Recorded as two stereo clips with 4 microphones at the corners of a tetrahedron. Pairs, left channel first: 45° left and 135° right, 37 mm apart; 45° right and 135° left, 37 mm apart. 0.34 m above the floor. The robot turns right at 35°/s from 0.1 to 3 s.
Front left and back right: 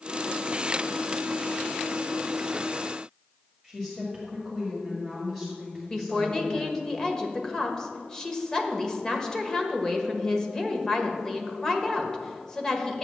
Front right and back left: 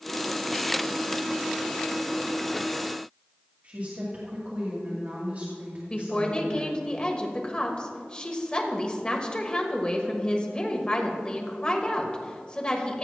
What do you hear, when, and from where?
3.6 s a woman speaking: 130° left, 1.9 m
5.9 s a woman speaking: 10° right, 1.2 m